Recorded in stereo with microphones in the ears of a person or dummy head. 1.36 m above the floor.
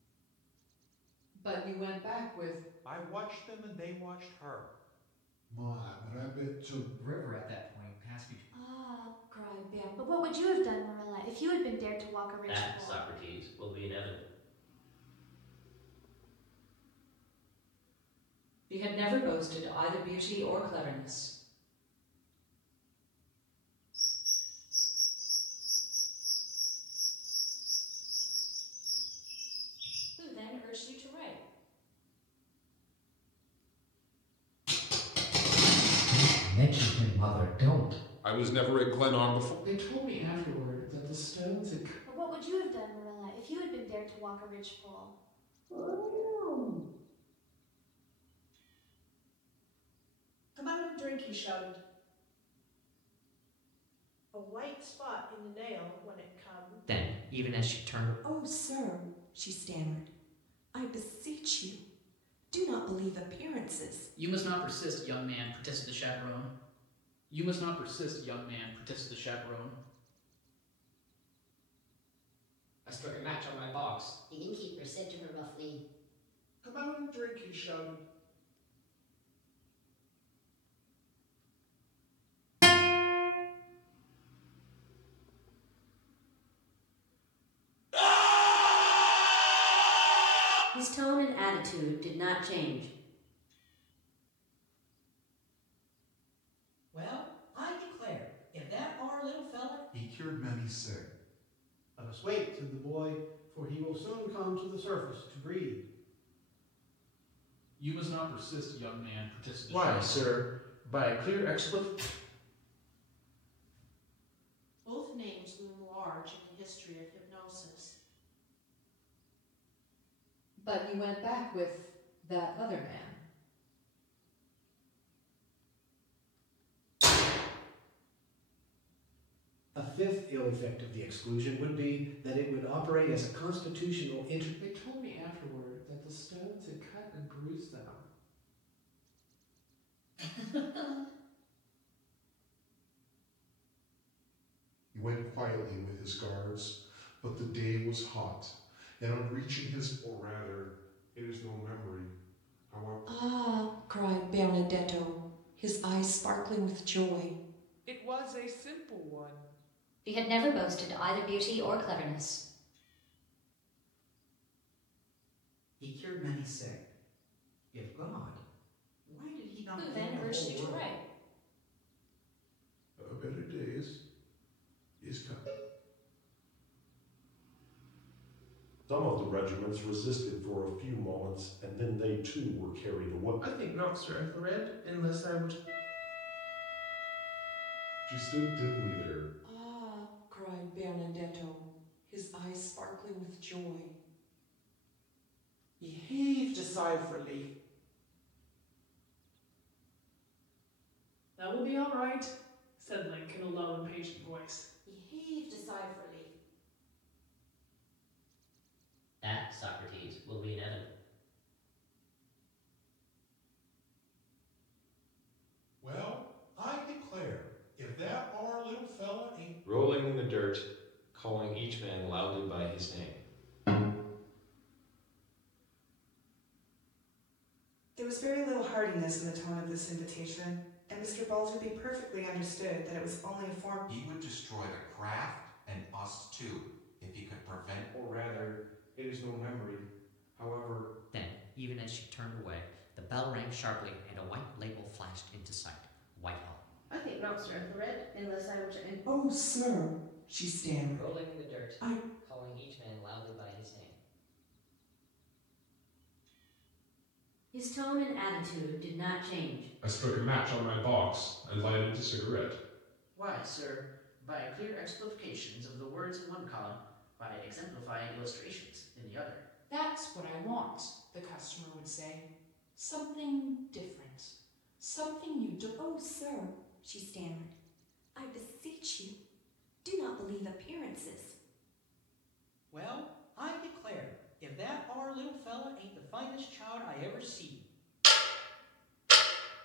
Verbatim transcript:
But you went back with... I watched them and they watched her. Ma, avrebbe to... River at that point, Caspian. Ah, oh, Grindbeam. But what would you have done, Marilla, if you had been dared to walk a ritual? That, Socrates, will be inevitable. He had never boasted either beauty or cleverness. Who then urged you to write? Mention him, Mother, don't. I was never at Glenarm before. They told me afterward that the stones had... But what would you have done, Marilla, if you had been dared to walk a ridgepole? Oh. Come out and drink, he shouted. A white spot in the nail when it comes. Then, even as she turned... Oh, sir, she stammered. I beseech you. Do not believe appearances. You must not persist, young man, protested the chaperone. You must not persist, young man, protested the chaperone. I struck a match on my box. The innkeeper said to her roughly, Come out and drink, he shouted. His tone and attitude did not change. Well, I declare, if that our little fella... He cured many sick. Let us wait, said the boy, for he will soon come to the surface to breathe. You must not persist, young man, protested. Why, sir? By a clear expletive? Both names loom large in the history of hypnosis. But you went back with that other man. A fifth ill effect of the exclusion would be that it would operate as a constitutional inter... They told me afterward that the stones had cut and bruised them. He went quietly with his guards, but the day was hot. And on reaching his, or rather, it is no memory. However, ah, cried Bernardetto, his eyes sparkling with joy. It was a simple one. He had never boasted either beauty or cleverness. He cured many sick. If God, why did he not... Who then urged you to write? A better days is coming. Some of the regiments resisted for a few moments, and then they too were carried away. I think not, Sir Ethelred, unless I would... She stood dimly there. Ah, cried Bernardetto, his eyes sparkling with joy. He heaved a sigh of relief. That will be all right, said Link in a low, impatient voice. He heaved a sigh of relief. That, Socrates, will be inevitable. Well, I declare, if that our little fella ain't... Rolling in the dirt, calling each man loudly by his name. There was very little heartiness in the tone of this invitation, and Mister Balderby perfectly understood that it was only a form... He would destroy the craft, and us too, if he could prevent... Or rather... It is no memory. However... Then, even as she turned away, the bell rang sharply and a white label flashed into sight. Whitehall. I think not, Sir Ethelred, unless I were to... Oh, sir, she stammered. Rolling in the dirt, I... calling each man loudly by his name. His tone and attitude did not change. I struck a match on my box and lighted a cigarette. Why, sir, by clear explications of the words in one column, by exemplifying illustrations in the other. That's what I want, the customer would say. Something different. Something you do... Oh, sir, she stammered. I beseech you, do not believe appearances. Well, I declare, if that our little fella ain't the finest child I ever see,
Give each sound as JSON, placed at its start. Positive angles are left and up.
{"t": 1.4, "sound": "a woman speaking", "side_deg": -50, "distance_m": 0.5}
{"t": 2.9, "sound": "a man speaking", "side_deg": 5, "distance_m": 0.6}
{"t": 5.5, "sound": "a man speaking", "side_deg": -40, "distance_m": 0.8}
{"t": 7.0, "sound": "a man speaking", "side_deg": -45, "distance_m": 1.8}
{"t": 8.5, "sound": "a woman speaking", "side_deg": -30, "distance_m": 1.1}
{"t": 10.0, "sound": "a woman speaking", "side_deg": -65, "distance_m": 0.5}
{"t": 12.5, "sound": "a man speaking", "side_deg": 0, "distance_m": 1.0}
{"t": 18.7, "sound": "a woman speaking", "side_deg": -45, "distance_m": 1.3}
{"t": 23.9, "sound": "a bird", "side_deg": 15, "distance_m": 1.9}
{"t": 30.2, "sound": "a woman speaking", "side_deg": 15, "distance_m": 0.9}
{"t": 34.7, "sound": "tape being pulled", "side_deg": 30, "distance_m": 0.9}
{"t": 36.1, "sound": "a man speaking", "side_deg": -45, "distance_m": 1.7}
{"t": 38.2, "sound": "a man speaking", "side_deg": 70, "distance_m": 0.5}
{"t": 39.6, "sound": "a woman speaking", "side_deg": -80, "distance_m": 1.0}
{"t": 42.1, "sound": "a woman speaking", "side_deg": -20, "distance_m": 1.7}
{"t": 45.7, "sound": "a cat meowing", "side_deg": -25, "distance_m": 1.4}
{"t": 50.6, "sound": "a woman speaking", "side_deg": -30, "distance_m": 1.6}
{"t": 54.3, "sound": "a woman speaking", "side_deg": 5, "distance_m": 1.0}
{"t": 56.9, "sound": "a man speaking", "side_deg": -60, "distance_m": 0.5}
{"t": 58.2, "sound": "a woman speaking", "side_deg": -60, "distance_m": 0.7}
{"t": 64.2, "sound": "a man speaking", "side_deg": -50, "distance_m": 0.7}
{"t": 67.3, "sound": "a man speaking", "side_deg": 25, "distance_m": 0.6}
{"t": 72.9, "sound": "a man speaking", "side_deg": -5, "distance_m": 1.5}
{"t": 74.3, "sound": "a woman speaking", "side_deg": -30, "distance_m": 1.5}
{"t": 76.6, "sound": "a woman speaking", "side_deg": -45, "distance_m": 1.2}
{"t": 82.6, "sound": "a guitar", "side_deg": -5, "distance_m": 0.8}
{"t": 87.9, "sound": "a scream", "side_deg": 35, "distance_m": 0.5}
{"t": 90.7, "sound": "a woman speaking", "side_deg": -15, "distance_m": 0.7}
{"t": 96.9, "sound": "a man speaking", "side_deg": -65, "distance_m": 1.2}
{"t": 99.9, "sound": "a man speaking", "side_deg": 10, "distance_m": 1.2}
{"t": 102.0, "sound": "a man speaking", "side_deg": -35, "distance_m": 1.5}
{"t": 107.8, "sound": "a man speaking", "side_deg": -30, "distance_m": 1.6}
{"t": 109.7, "sound": "a man speaking", "side_deg": 5, "distance_m": 0.8}
{"t": 112.0, "sound": "tearing paper", "side_deg": 10, "distance_m": 1.1}
{"t": 114.8, "sound": "a woman speaking", "side_deg": -20, "distance_m": 2.0}
{"t": 120.6, "sound": "a woman speaking", "side_deg": 15, "distance_m": 1.1}
{"t": 127.0, "sound": "a gunshot", "side_deg": -20, "distance_m": 0.8}
{"t": 129.8, "sound": "a man speaking", "side_deg": -55, "distance_m": 0.8}
{"t": 134.6, "sound": "a woman speaking", "side_deg": -75, "distance_m": 0.6}
{"t": 140.2, "sound": "a giggle", "side_deg": -35, "distance_m": 1.4}
{"t": 144.9, "sound": "a man speaking", "side_deg": -45, "distance_m": 1.0}
{"t": 150.0, "sound": "a man speaking", "side_deg": -10, "distance_m": 1.6}
{"t": 153.1, "sound": "a woman speaking", "side_deg": -50, "distance_m": 0.6}
{"t": 157.9, "sound": "a woman speaking", "side_deg": -45, "distance_m": 0.5}
{"t": 160.1, "sound": "a woman speaking", "side_deg": 0, "distance_m": 1.0}
{"t": 165.8, "sound": "a man speaking", "side_deg": -60, "distance_m": 1.1}
{"t": 169.8, "sound": "a woman speaking", "side_deg": 20, "distance_m": 1.0}
{"t": 173.0, "sound": "a man speaking", "side_deg": 15, "distance_m": 1.6}
{"t": 175.4, "sound": "a cowbell", "side_deg": -15, "distance_m": 1.7}
{"t": 178.9, "sound": "a man speaking", "side_deg": -40, "distance_m": 1.4}
{"t": 183.4, "sound": "a woman speaking", "side_deg": -85, "distance_m": 1.0}
{"t": 185.6, "sound": "a flute", "side_deg": -45, "distance_m": 1.8}
{"t": 188.1, "sound": "a man speaking", "side_deg": -55, "distance_m": 1.2}
{"t": 189.4, "sound": "a woman speaking", "side_deg": -5, "distance_m": 1.6}
{"t": 195.8, "sound": "a woman speaking", "side_deg": -60, "distance_m": 0.9}
{"t": 201.4, "sound": "a woman speaking", "side_deg": -15, "distance_m": 1.8}
{"t": 204.9, "sound": "a woman speaking", "side_deg": -20, "distance_m": 1.1}
{"t": 209.2, "sound": "a man speaking", "side_deg": -20, "distance_m": 2.0}
{"t": 215.8, "sound": "a man speaking", "side_deg": -25, "distance_m": 1.9}
{"t": 219.7, "sound": "a man speaking", "side_deg": 0, "distance_m": 0.9}
{"t": 223.7, "sound": "a guitar", "side_deg": 15, "distance_m": 0.9}
{"t": 228.0, "sound": "a woman speaking", "side_deg": -25, "distance_m": 1.6}
{"t": 233.9, "sound": "a man speaking", "side_deg": -30, "distance_m": 1.9}
{"t": 237.9, "sound": "a man speaking", "side_deg": -15, "distance_m": 1.0}
{"t": 241.1, "sound": "a man speaking", "side_deg": 65, "distance_m": 0.6}
{"t": 246.9, "sound": "a woman speaking", "side_deg": -20, "distance_m": 0.6}
{"t": 249.1, "sound": "a woman speaking", "side_deg": -40, "distance_m": 1.1}
{"t": 250.9, "sound": "a man speaking", "side_deg": -20, "distance_m": 0.9}
{"t": 257.5, "sound": "a woman speaking", "side_deg": -15, "distance_m": 1.4}
{"t": 259.8, "sound": "a man speaking", "side_deg": -45, "distance_m": 1.7}
{"t": 263.2, "sound": "a man speaking", "side_deg": -55, "distance_m": 1.1}
{"t": 269.7, "sound": "a woman speaking", "side_deg": 20, "distance_m": 1.7}
{"t": 275.8, "sound": "a woman speaking", "side_deg": 0, "distance_m": 1.1}
{"t": 282.7, "sound": "a man speaking", "side_deg": -5, "distance_m": 0.8}
{"t": 288.0, "sound": "ticking", "side_deg": -75, "distance_m": 0.6}